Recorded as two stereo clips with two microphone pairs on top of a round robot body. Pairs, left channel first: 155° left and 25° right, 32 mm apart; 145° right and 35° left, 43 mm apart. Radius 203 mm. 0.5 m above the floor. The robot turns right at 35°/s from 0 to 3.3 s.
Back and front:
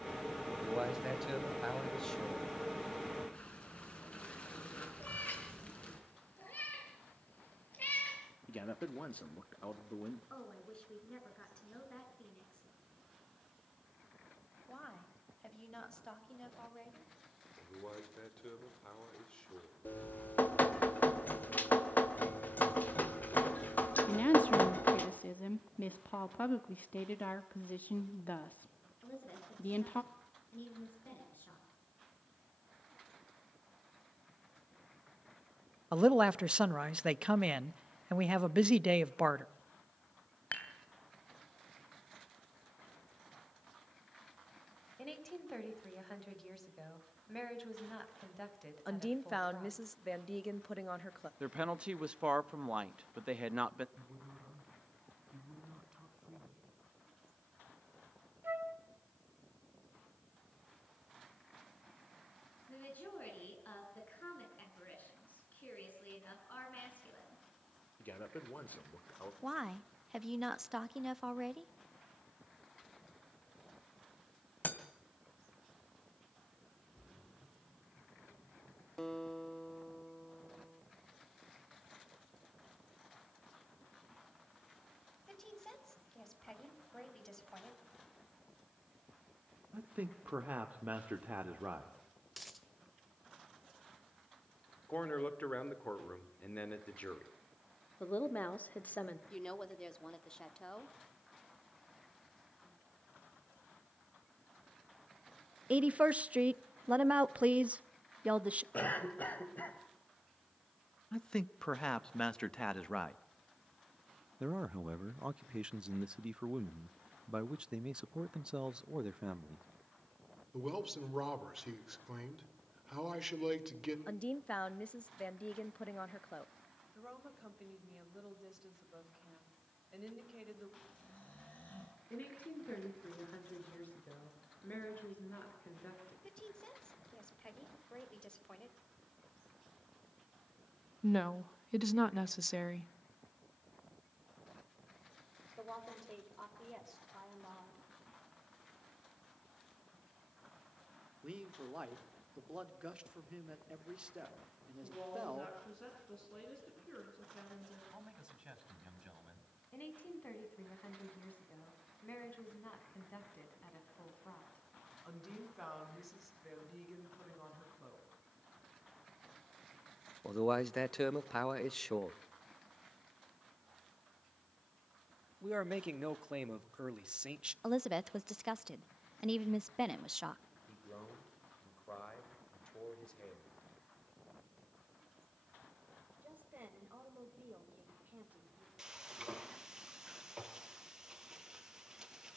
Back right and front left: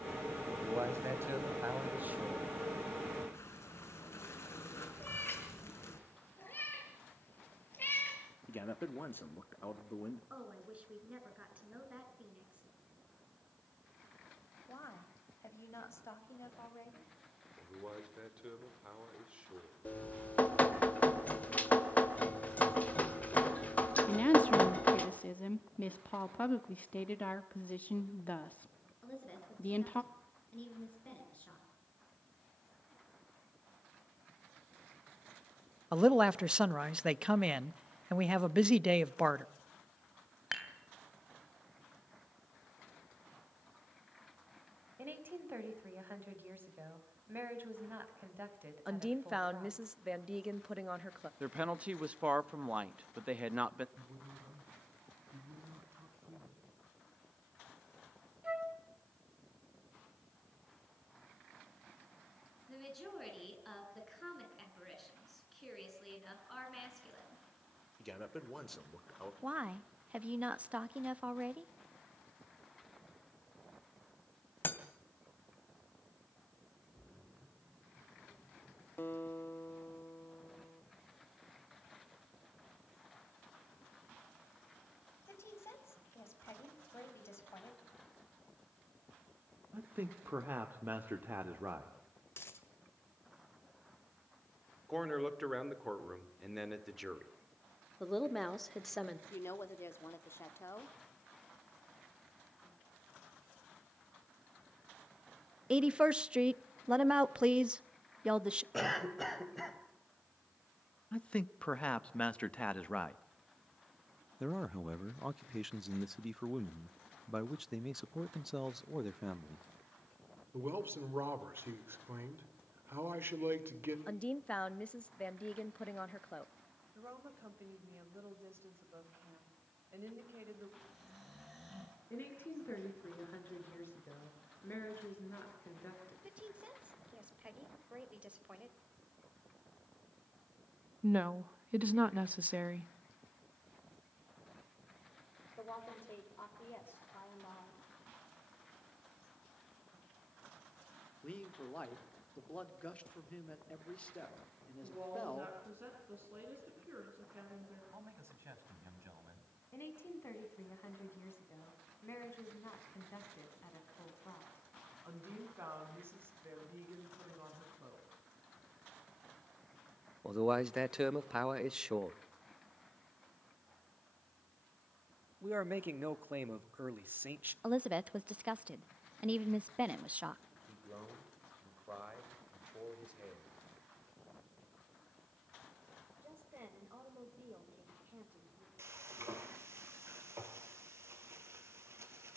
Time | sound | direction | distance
0.5 | a man speaking | 30° left | 3.5 m
3.3 | breathing | 155° right | 5 m
5.0 | a cat meowing | 175° left | 5 m
8.5 | a man speaking | 175° right | 1.4 m
10.3 | a woman speaking | 95° left | 7 m
14.7 | a woman speaking | 140° right | 3.5 m
17.6 | a man speaking | 95° left | 3 m
19.9 | dripping | 160° left | 3 m
24.1 | a woman speaking | 160° left | 1.1 m
29.0 | a woman speaking | 160° left | 9 m
35.9 | a man speaking | 5° left | 0.9 m
40.5 | dishes clattering | 120° left | 3.5 m
45.0 | a woman speaking | 75° left | 5 m
48.9 | a woman speaking | 85° left | 1.2 m
51.4 | a woman speaking | 15° left | 0.9 m
54.0 | a man speaking | 40° left | 6.5 m
58.4 | a flute | 25° right | 4.5 m
62.7 | a woman speaking | 130° left | 9 m
68.0 | a man speaking | 130° left | 2 m
69.4 | a woman speaking | 50° left | 1.4 m
74.6 | breaking glass | 175° left | 2.5 m
77.0 | a splash | 125° left | 7 m
79.0 | a guitar | 140° right | 1.7 m
85.3 | a woman speaking | 130° right | 4.5 m
89.7 | a man speaking | 5° left | 1.9 m
92.3 | a dropped coin | 115° right | 1.7 m
94.9 | a man speaking | 120° left | 2.5 m
98.0 | a woman speaking | 130° left | 1.7 m
99.3 | a woman speaking | 145° right | 1.9 m
105.7 | a woman speaking | 5° right | 1.1 m
108.7 | a cough | 130° left | 3.5 m
111.1 | a man speaking | 170° left | 1.4 m
114.4 | a man speaking | 10° right | 0.7 m
120.5 | a man speaking | 55° left | 2.5 m
124.1 | a woman speaking | 160° left | 1.1 m
127.0 | a woman speaking | 55° left | 4.5 m
130.8 | snoring | 120° left | 9 m
132.1 | a woman speaking | straight behind | 8 m
136.2 | a woman speaking | 95° left | 3.5 m
141.0 | a woman speaking | 75° left | 1.0 m
145.6 | a woman speaking | 110° right | 4 m
151.2 | a man speaking | 80° right | 2.5 m
154.8 | a woman speaking | 85° left | 6 m
157.9 | a man speaking | 35° left | 6 m
159.7 | a woman speaking | 170° right | 5 m
165.0 | a woman speaking | 65° left | 7 m
170.2 | a man speaking | 90° left | 0.9 m
175.4 | a man speaking | 30° left | 1.3 m
177.6 | a woman speaking | 40° left | 0.8 m
180.7 | a man speaking | 95° left | 4 m
186.2 | a woman speaking | straight ahead | 3 m
188.8 | frying | 50° left | 4.5 m